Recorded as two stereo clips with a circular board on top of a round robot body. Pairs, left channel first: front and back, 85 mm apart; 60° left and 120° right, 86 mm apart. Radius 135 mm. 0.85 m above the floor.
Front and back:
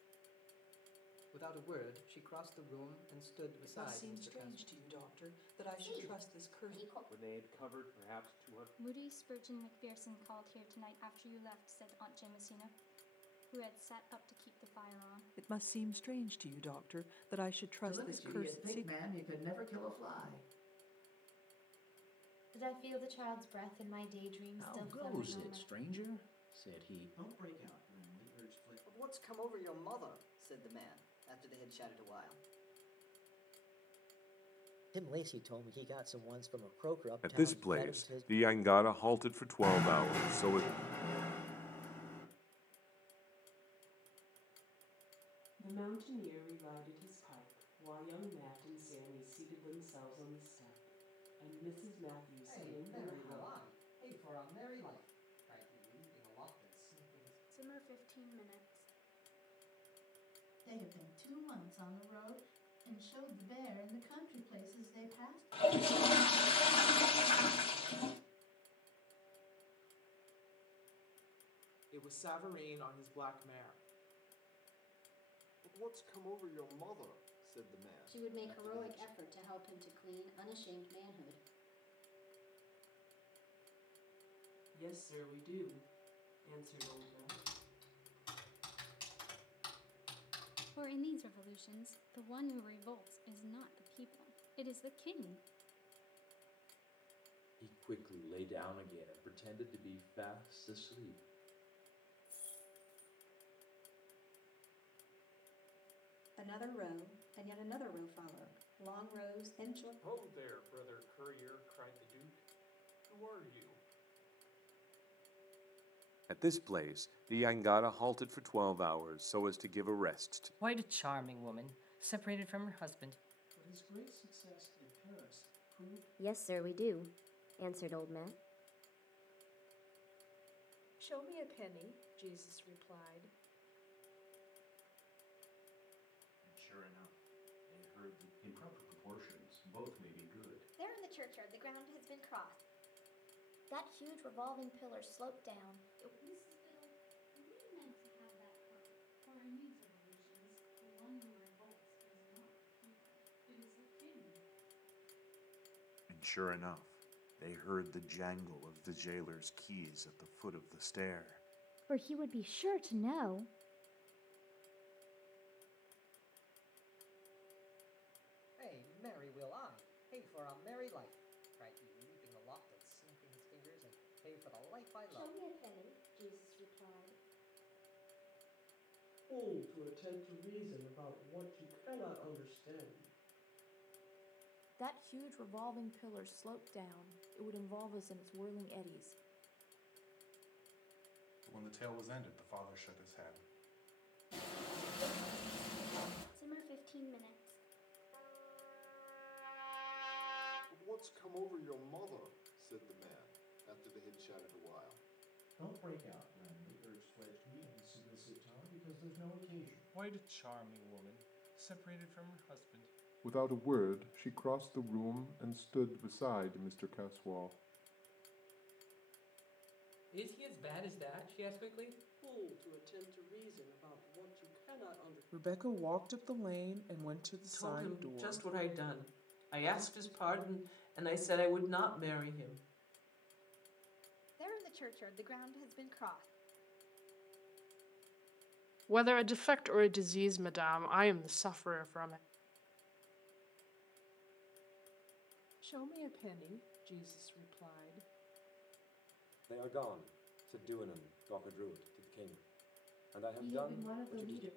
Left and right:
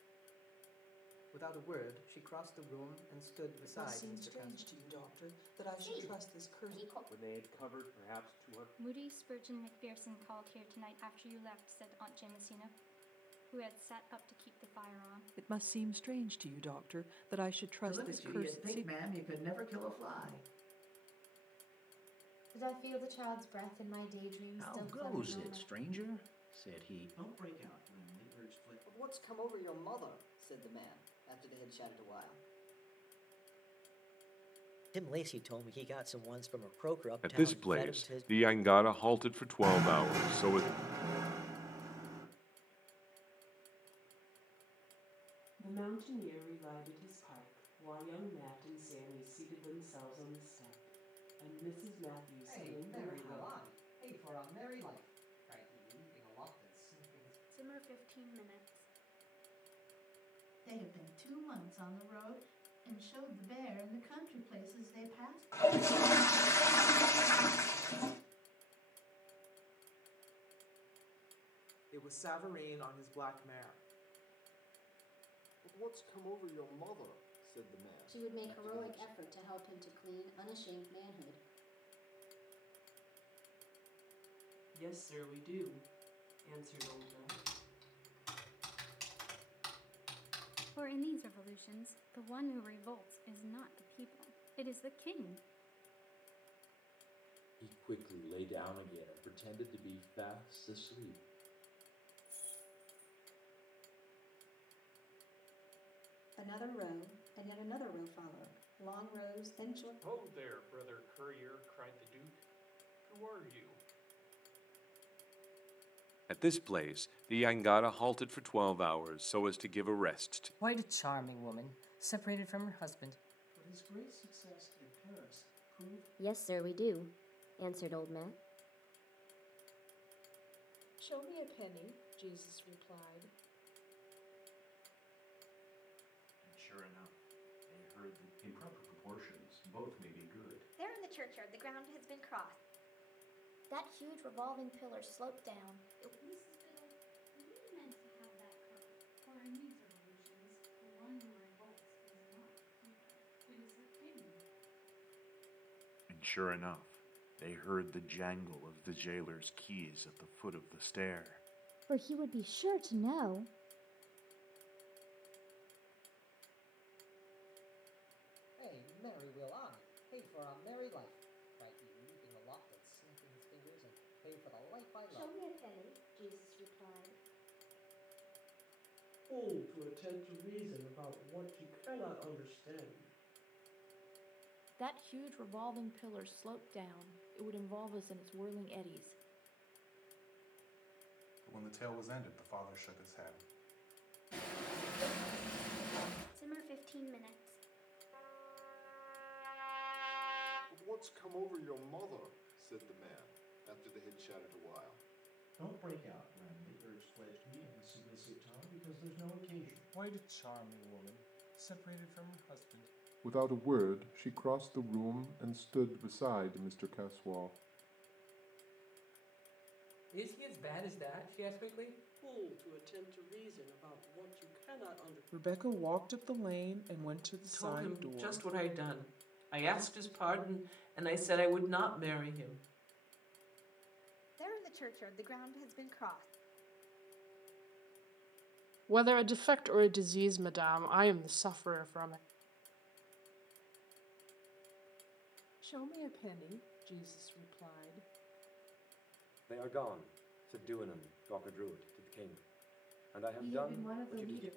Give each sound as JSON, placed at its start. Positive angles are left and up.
{"t": 1.3, "sound": "a man speaking", "azimuth_deg": 0, "distance_m": 3.0}
{"t": 3.6, "sound": "a woman speaking", "azimuth_deg": 15, "distance_m": 3.5}
{"t": 5.8, "sound": "a woman speaking", "azimuth_deg": -35, "distance_m": 6.5}
{"t": 7.1, "sound": "a man speaking", "azimuth_deg": 20, "distance_m": 2.0}
{"t": 8.8, "sound": "a woman speaking", "azimuth_deg": -45, "distance_m": 1.7}
{"t": 15.4, "sound": "a woman speaking", "azimuth_deg": -60, "distance_m": 0.5}
{"t": 17.9, "sound": "a man speaking", "azimuth_deg": -45, "distance_m": 9.0}
{"t": 22.5, "sound": "a woman speaking", "azimuth_deg": 5, "distance_m": 5.5}
{"t": 24.6, "sound": "a man speaking", "azimuth_deg": -20, "distance_m": 1.9}
{"t": 27.2, "sound": "a man speaking", "azimuth_deg": -40, "distance_m": 8.5}
{"t": 28.9, "sound": "a man speaking", "azimuth_deg": 30, "distance_m": 4.0}
{"t": 34.9, "sound": "a man speaking", "azimuth_deg": 150, "distance_m": 0.8}
{"t": 37.2, "sound": "a man speaking", "azimuth_deg": 0, "distance_m": 0.6}
{"t": 39.6, "sound": "knocking", "azimuth_deg": -65, "distance_m": 1.9}
{"t": 45.6, "sound": "a woman speaking", "azimuth_deg": -15, "distance_m": 5.5}
{"t": 52.5, "sound": "a man speaking", "azimuth_deg": -40, "distance_m": 8.0}
{"t": 57.5, "sound": "a woman speaking", "azimuth_deg": -50, "distance_m": 2.5}
{"t": 60.6, "sound": "a woman speaking", "azimuth_deg": -40, "distance_m": 8.5}
{"t": 65.5, "sound": "a toilet flushing", "azimuth_deg": 0, "distance_m": 1.3}
{"t": 71.9, "sound": "a woman speaking", "azimuth_deg": 0, "distance_m": 3.0}
{"t": 75.6, "sound": "a man speaking", "azimuth_deg": 45, "distance_m": 2.5}
{"t": 78.1, "sound": "a woman speaking", "azimuth_deg": 20, "distance_m": 3.5}
{"t": 84.7, "sound": "a woman speaking", "azimuth_deg": -35, "distance_m": 7.0}
{"t": 86.8, "sound": "typing on a keyboard", "azimuth_deg": -25, "distance_m": 7.0}
{"t": 90.8, "sound": "a woman speaking", "azimuth_deg": -10, "distance_m": 1.4}
{"t": 97.6, "sound": "a man speaking", "azimuth_deg": 35, "distance_m": 3.0}
{"t": 102.2, "sound": "keys jangling", "azimuth_deg": -20, "distance_m": 9.0}
{"t": 106.4, "sound": "a woman speaking", "azimuth_deg": 25, "distance_m": 4.0}
{"t": 110.0, "sound": "a man speaking", "azimuth_deg": -40, "distance_m": 3.5}
{"t": 116.3, "sound": "a man speaking", "azimuth_deg": 145, "distance_m": 0.5}
{"t": 120.6, "sound": "a man speaking", "azimuth_deg": 105, "distance_m": 1.0}
{"t": 123.6, "sound": "a man speaking", "azimuth_deg": -20, "distance_m": 8.5}
{"t": 126.2, "sound": "a woman speaking", "azimuth_deg": 45, "distance_m": 0.6}
{"t": 131.0, "sound": "a woman speaking", "azimuth_deg": 60, "distance_m": 2.0}
{"t": 136.4, "sound": "a man speaking", "azimuth_deg": -35, "distance_m": 9.5}
{"t": 138.4, "sound": "a man speaking", "azimuth_deg": -35, "distance_m": 8.0}
{"t": 140.8, "sound": "a woman speaking", "azimuth_deg": -20, "distance_m": 3.5}
{"t": 143.7, "sound": "a woman speaking", "azimuth_deg": -60, "distance_m": 2.0}
{"t": 146.2, "sound": "a woman speaking", "azimuth_deg": -35, "distance_m": 9.0}
{"t": 149.3, "sound": "a woman speaking", "azimuth_deg": -15, "distance_m": 9.0}
{"t": 156.1, "sound": "a man speaking", "azimuth_deg": 0, "distance_m": 1.0}
{"t": 161.9, "sound": "a woman speaking", "azimuth_deg": -105, "distance_m": 0.6}
{"t": 168.6, "sound": "a man speaking", "azimuth_deg": 65, "distance_m": 1.8}
{"t": 175.1, "sound": "a woman speaking", "azimuth_deg": -20, "distance_m": 3.5}
{"t": 179.3, "sound": "a woman speaking", "azimuth_deg": -40, "distance_m": 5.5}
{"t": 184.8, "sound": "a woman speaking", "azimuth_deg": -50, "distance_m": 1.2}
{"t": 191.5, "sound": "a man speaking", "azimuth_deg": 0, "distance_m": 4.5}
{"t": 194.3, "sound": "breathing", "azimuth_deg": -20, "distance_m": 4.5}
{"t": 196.3, "sound": "a woman speaking", "azimuth_deg": -25, "distance_m": 2.5}
{"t": 198.1, "sound": "a trumpet", "azimuth_deg": -45, "distance_m": 3.5}
{"t": 200.7, "sound": "a man speaking", "azimuth_deg": -35, "distance_m": 3.0}
{"t": 205.6, "sound": "a man speaking", "azimuth_deg": -40, "distance_m": 5.0}
{"t": 209.9, "sound": "a man speaking", "azimuth_deg": 80, "distance_m": 1.5}
{"t": 213.2, "sound": "a man speaking", "azimuth_deg": -60, "distance_m": 0.9}
{"t": 220.1, "sound": "a man speaking", "azimuth_deg": 0, "distance_m": 4.5}
{"t": 222.2, "sound": "a woman speaking", "azimuth_deg": -35, "distance_m": 3.5}
{"t": 225.3, "sound": "a woman speaking", "azimuth_deg": -145, "distance_m": 0.8}
{"t": 227.5, "sound": "a woman speaking", "azimuth_deg": -50, "distance_m": 3.5}
{"t": 234.4, "sound": "a woman speaking", "azimuth_deg": 20, "distance_m": 1.6}
{"t": 238.9, "sound": "a woman speaking", "azimuth_deg": -100, "distance_m": 0.7}
{"t": 245.6, "sound": "a woman speaking", "azimuth_deg": 25, "distance_m": 0.9}
{"t": 249.5, "sound": "a man speaking", "azimuth_deg": -15, "distance_m": 2.0}
{"t": 253.4, "sound": "a woman speaking", "azimuth_deg": -25, "distance_m": 9.5}